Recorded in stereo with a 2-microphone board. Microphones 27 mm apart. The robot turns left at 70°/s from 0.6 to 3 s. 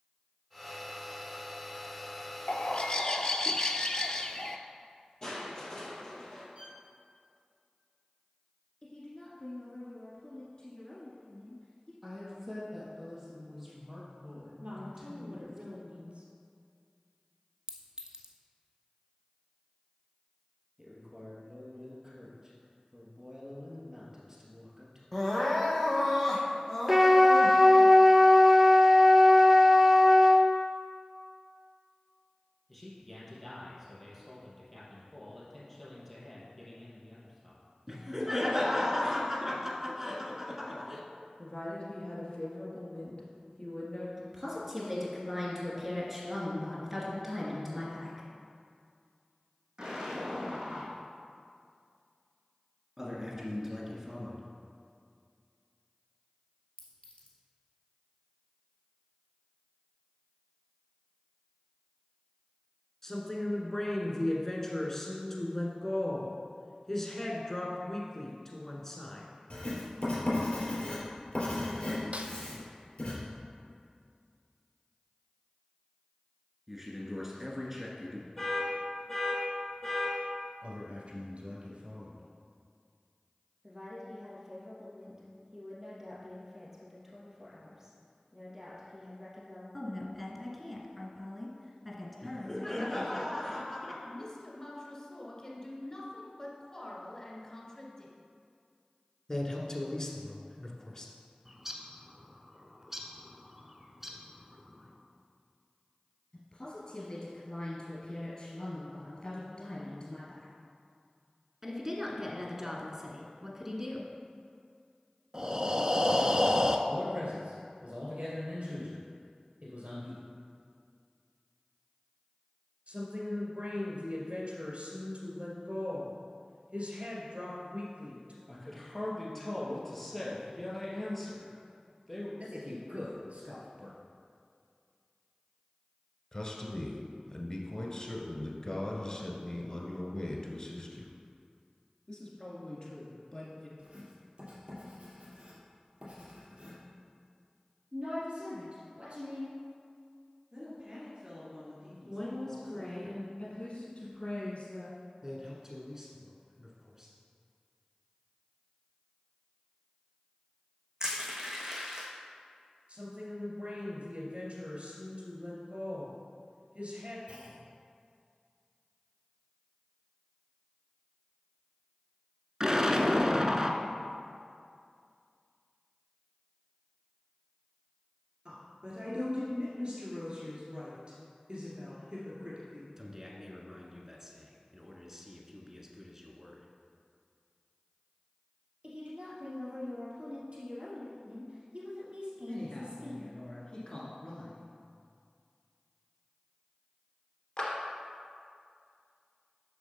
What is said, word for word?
If you do not bring over your opponent to your own opinion, you I have said that Ellison was remarkable and Mom, tell me what it really means. It required no little courage for a boy alone in the mountains to walk up to The sheep began to die, so they sold them to Captain Full at ten shillings a head, giving him the other stock. Provided he had a favorable wind, he would no d- positively decline to appear at Schlangenbad without a diamond to my back. Other afternoons like it followed. Something in the brain of the adventurer seemed to let go. His head dropped weakly to one side. You should endorse every check you do. Other afternoons like it followed. Provided he had a favorable wind, he would no doubt be in France within twenty-four hours. No doubt he had reckoned well. Oh no, Pet, I can't, Aunt Polly. I've got terms. Mister Montresor can do nothing but quarrel and contradict. They had helped to release the rope, and of course, I positively declined to appear at Schlangenbad without a diamond to my back. And if he did not get another job in the city, what could he do? Your presence was altogether an intrusion. It was undue. Something in the brain of the adventurer seemed to let go. His head dropped weakly. I could hardly tell what to say, yet I answered. They were... As if you could, scoffed Burton. Trust to me, and be quite certain that God has sent me on your way to assist you. This is probably true, but it... No discernment. What do you mean? Then a panic fell upon the people. One was prayed, and had hastened to praise that they had helped to release the rope, and of course... Something in the brain of the adventurer seemed to let go. His head... But I don't admit Mister Rosier is right, Isabel hypocritically. Someday I may remind you of that saying, in order to see if you'll be as good as your word. If you do not bring over your opponent to your own opinion, you will at least gain his esteem. Anyhow, Señor Nora, he can't rhyme.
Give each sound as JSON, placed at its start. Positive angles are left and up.
{"t": 2.5, "sound": "a bird", "azimuth_deg": 70, "distance_m": 0.6}
{"t": 5.2, "sound": "crushing", "side_deg": 30, "distance_m": 2.5}
{"t": 6.5, "sound": "a violin", "side_deg": -45, "distance_m": 1.9}
{"t": 8.8, "sound": "a woman speaking", "side_deg": 35, "distance_m": 1.3}
{"t": 12.0, "sound": "a woman speaking", "side_deg": 0, "distance_m": 3.0}
{"t": 14.6, "sound": "a woman speaking", "side_deg": -50, "distance_m": 2.0}
{"t": 17.7, "sound": "a clink", "side_deg": -35, "distance_m": 0.9}
{"t": 20.8, "sound": "a man speaking", "side_deg": -15, "distance_m": 2.0}
{"t": 25.1, "sound": "crying", "side_deg": 10, "distance_m": 1.7}
{"t": 26.9, "sound": "a trumpet", "side_deg": -10, "distance_m": 0.5}
{"t": 32.7, "sound": "a man speaking", "side_deg": 10, "distance_m": 2.5}
{"t": 37.9, "sound": "laughter", "side_deg": -15, "distance_m": 1.3}
{"t": 41.4, "sound": "a woman speaking", "side_deg": 45, "distance_m": 2.0}
{"t": 44.2, "sound": "a woman speaking", "side_deg": -5, "distance_m": 2.0}
{"t": 49.8, "sound": "an explosion", "side_deg": -30, "distance_m": 2.0}
{"t": 53.0, "sound": "a man speaking", "side_deg": -10, "distance_m": 1.8}
{"t": 56.8, "sound": "a clink", "side_deg": 55, "distance_m": 1.9}
{"t": 63.0, "sound": "a woman speaking", "side_deg": 15, "distance_m": 1.1}
{"t": 69.5, "sound": "writing", "side_deg": 60, "distance_m": 3.0}
{"t": 72.1, "sound": "a snare drum", "side_deg": -65, "distance_m": 0.7}
{"t": 76.7, "sound": "a man speaking", "side_deg": -10, "distance_m": 1.4}
{"t": 78.4, "sound": "an alarm", "side_deg": 15, "distance_m": 1.9}
{"t": 80.6, "sound": "a man speaking", "side_deg": -50, "distance_m": 2.0}
{"t": 83.6, "sound": "a woman speaking", "side_deg": -10, "distance_m": 2.5}
{"t": 89.7, "sound": "a woman speaking", "side_deg": 0, "distance_m": 1.2}
{"t": 92.2, "sound": "laughter", "side_deg": 15, "distance_m": 1.7}
{"t": 94.0, "sound": "a woman speaking", "side_deg": 30, "distance_m": 1.8}
{"t": 99.3, "sound": "a man speaking", "side_deg": 25, "distance_m": 1.2}
{"t": 101.5, "sound": "a bird", "side_deg": -15, "distance_m": 0.9}
{"t": 106.3, "sound": "a woman speaking", "side_deg": 35, "distance_m": 2.0}
{"t": 111.6, "sound": "a woman speaking", "side_deg": -20, "distance_m": 1.1}
{"t": 115.3, "sound": "breathing", "side_deg": -30, "distance_m": 0.5}
{"t": 116.9, "sound": "a man speaking", "side_deg": -55, "distance_m": 2.5}
{"t": 122.9, "sound": "a woman speaking", "side_deg": -50, "distance_m": 2.0}
{"t": 128.5, "sound": "a man speaking", "side_deg": 10, "distance_m": 2.0}
{"t": 132.4, "sound": "a man speaking", "side_deg": -60, "distance_m": 2.5}
{"t": 136.3, "sound": "a man speaking", "side_deg": 30, "distance_m": 1.3}
{"t": 142.1, "sound": "a man speaking", "side_deg": 40, "distance_m": 1.9}
{"t": 143.8, "sound": "writing", "side_deg": -45, "distance_m": 2.5}
{"t": 147.9, "sound": "a woman speaking", "side_deg": -50, "distance_m": 1.9}
{"t": 150.5, "sound": "a woman speaking", "side_deg": -30, "distance_m": 2.0}
{"t": 152.1, "sound": "a woman speaking", "side_deg": 25, "distance_m": 1.2}
{"t": 153.4, "sound": "a woman speaking", "side_deg": 55, "distance_m": 3.0}
{"t": 155.2, "sound": "a man speaking", "side_deg": -20, "distance_m": 1.2}
{"t": 161.0, "sound": "crushing", "side_deg": -25, "distance_m": 1.7}
{"t": 162.9, "sound": "a woman speaking", "side_deg": -50, "distance_m": 2.5}
{"t": 167.3, "sound": "a clunk", "side_deg": -45, "distance_m": 1.4}
{"t": 172.6, "sound": "an explosion", "side_deg": -25, "distance_m": 0.6}
{"t": 178.4, "sound": "a woman speaking", "side_deg": -40, "distance_m": 1.8}
{"t": 183.0, "sound": "a man speaking", "side_deg": -15, "distance_m": 1.2}
{"t": 188.8, "sound": "a woman speaking", "side_deg": -45, "distance_m": 2.5}
{"t": 192.5, "sound": "a man speaking", "side_deg": 40, "distance_m": 1.5}
{"t": 197.6, "sound": "a clap", "side_deg": 45, "distance_m": 1.8}